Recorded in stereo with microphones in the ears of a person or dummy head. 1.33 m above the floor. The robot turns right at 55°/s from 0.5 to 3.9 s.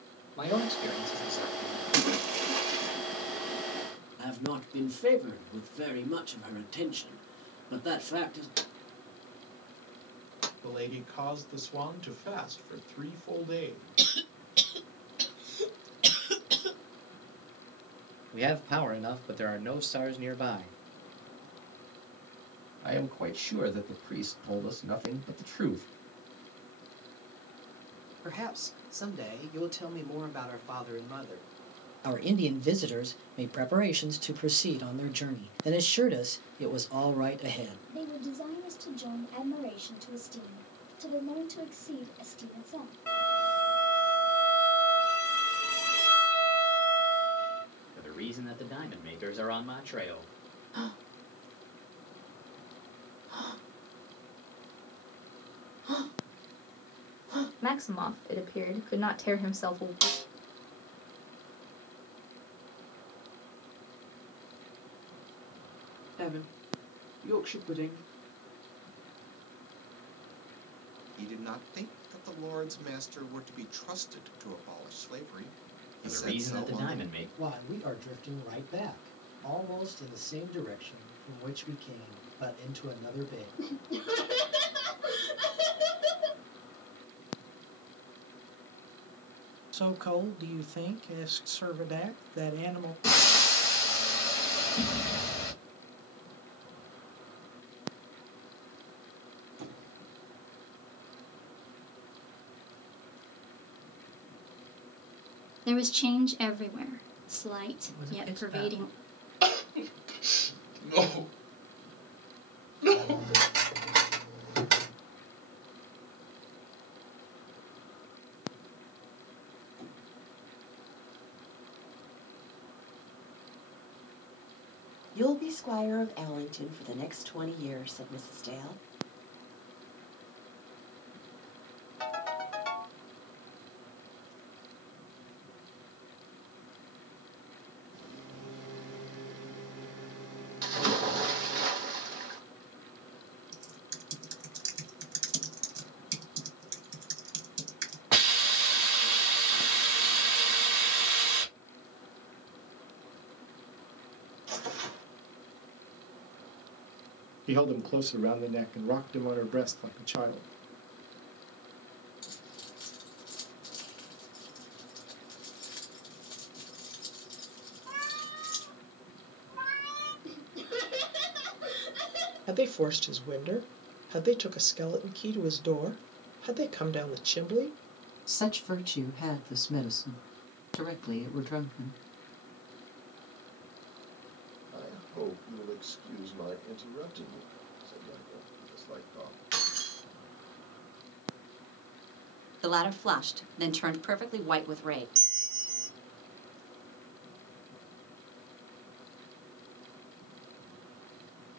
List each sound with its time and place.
0.4 s a man speaking: 35° left, 1.1 m; by 1.8 s 105° left, 1.1 m
1.9 s a splash: 65° right, 0.5 m; by 3.0 s 5° right, 0.5 m
4.2 s a man speaking: 65° right (ahead or behind), 1.2 m
8.6 s a drawer: 45° right (ahead or behind), 0.8 m
10.6 s a man speaking: 65° right (ahead or behind), 1.4 m
14.0 s a cough: 40° right (ahead or behind), 0.8 m
18.3 s a man speaking: 45° right (ahead or behind), 0.6 m
22.8 s a man speaking: 60° right (ahead or behind), 1.7 m
28.2 s a man speaking: 10° right (ahead or behind), 0.7 m
32.0 s a man speaking: 40° right (ahead or behind), 0.5 m
37.9 s a woman speaking: 50° right (ahead or behind), 1.4 m
43.1 s a violin: 5° left (ahead or behind), 0.6 m
48.0 s a man speaking: 5° left (ahead or behind), 0.8 m
50.7 s a gasp: 65° right (ahead or behind), 1.4 m
57.6 s a woman speaking: 15° left (ahead or behind), 0.6 m
60.0 s a snare drum: 85° right, 1.3 m
66.2 s a woman speaking: 45° right (ahead or behind), 1.4 m
71.2 s a man speaking: 80° right, 0.7 m
76.0 s a man speaking: 80° right, 1.1 m
77.4 s a man speaking: 50° right (ahead or behind), 1.5 m
83.6 s laughter: 15° left (ahead or behind), 1.1 m
89.7 s a man speaking: 85° right, 0.6 m
93.0 s breathing: 10° left (ahead or behind), 0.9 m
99.6 s a squeak: 65° right (ahead or behind), 0.6 m
105.7 s a woman speaking: 5° right (ahead or behind), 0.5 m
107.9 s a man speaking: 65° right (ahead or behind), 1.6 m
109.4 s crying: 50° right (ahead or behind), 1.0 m
112.9 s dishes clattering: 50° right (ahead or behind), 1.0 m
119.8 s a squeak: 10° right (ahead or behind), 1.4 m
125.2 s a woman speaking: 10° left (ahead or behind), 0.9 m
132.0 s a ringtone: 5° left (ahead or behind), 1.2 m
137.9 s a microwave: 80° right, 1.2 m
140.6 s a splash: 50° right (ahead or behind), 0.9 m
143.5 s typing on a keyboard: 65° right (ahead or behind), 1.3 m
148.1 s a hiss: 55° right (ahead or behind), 1.8 m
154.5 s tearing paper: 70° right (ahead or behind), 0.8 m
157.5 s a man speaking: 55° right (ahead or behind), 0.7 m
162.2 s keys jangling: 20° left (ahead or behind), 0.8 m
167.9 s a cat meowing: 20° right (ahead or behind), 1.0 m
170.2 s laughter: 65° right (ahead or behind), 1.5 m
172.5 s a woman speaking: 30° right (ahead or behind), 0.6 m
178.3 s a woman speaking: 15° left (ahead or behind), 1.0 m
184.7 s a man speaking: 30° right (ahead or behind), 0.8 m
189.5 s keys jangling: 65° right (ahead or behind), 0.8 m
192.6 s a woman speaking: 80° right, 0.7 m
195.2 s a bell: 70° right (ahead or behind), 1.1 m